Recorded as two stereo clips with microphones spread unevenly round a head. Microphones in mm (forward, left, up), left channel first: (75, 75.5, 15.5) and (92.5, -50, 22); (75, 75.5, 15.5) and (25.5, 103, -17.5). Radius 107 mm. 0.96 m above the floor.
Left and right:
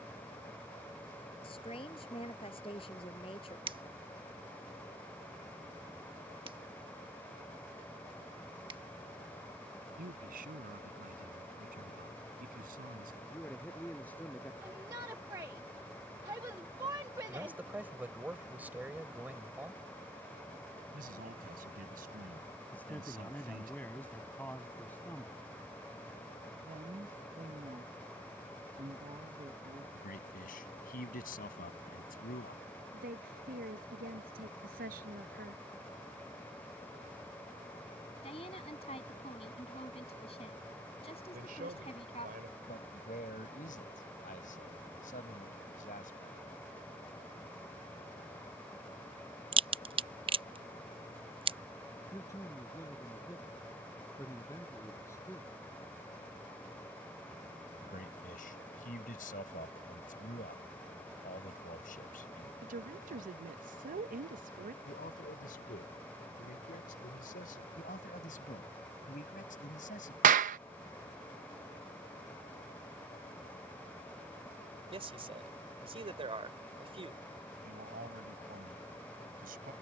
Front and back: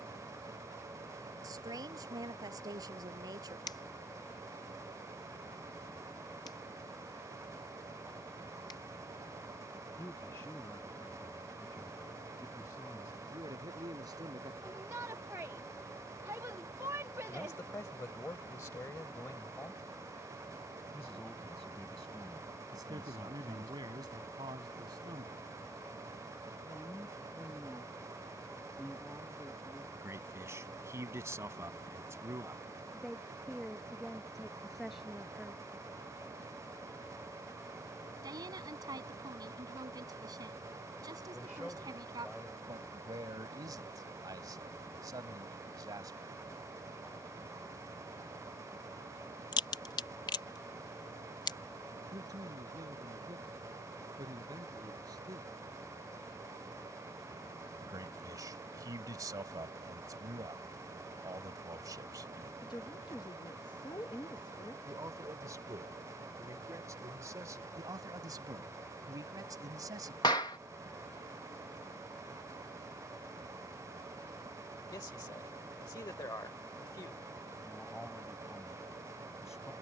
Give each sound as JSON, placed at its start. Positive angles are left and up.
{"t": 1.4, "sound": "a woman speaking", "azimuth_deg": 165}
{"t": 3.7, "sound": "a finger snap", "azimuth_deg": -30}
{"t": 10.0, "sound": "a man speaking", "azimuth_deg": -95}
{"t": 13.2, "sound": "a man speaking", "azimuth_deg": 180}
{"t": 14.6, "sound": "a shout", "azimuth_deg": -155}
{"t": 17.3, "sound": "a man speaking", "azimuth_deg": -5}
{"t": 20.9, "sound": "a man speaking", "azimuth_deg": -110}
{"t": 22.7, "sound": "a man speaking", "azimuth_deg": 180}
{"t": 26.5, "sound": "a woman speaking", "azimuth_deg": -130}
{"t": 29.9, "sound": "a man speaking", "azimuth_deg": 110}
{"t": 32.9, "sound": "a woman speaking", "azimuth_deg": -120}
{"t": 38.2, "sound": "a woman speaking", "azimuth_deg": 165}
{"t": 41.3, "sound": "a man speaking", "azimuth_deg": -110}
{"t": 42.7, "sound": "a man speaking", "azimuth_deg": 145}
{"t": 49.5, "sound": "a crack", "azimuth_deg": -35}
{"t": 52.1, "sound": "a man speaking", "azimuth_deg": 175}
{"t": 57.8, "sound": "a man speaking", "azimuth_deg": 140}
{"t": 62.6, "sound": "a woman speaking", "azimuth_deg": -80}
{"t": 64.8, "sound": "a man speaking", "azimuth_deg": 125}
{"t": 67.8, "sound": "a man speaking", "azimuth_deg": 145}
{"t": 70.2, "sound": "a clap", "azimuth_deg": -95}
{"t": 74.9, "sound": "a man speaking", "azimuth_deg": -40}
{"t": 77.6, "sound": "a man speaking", "azimuth_deg": -110}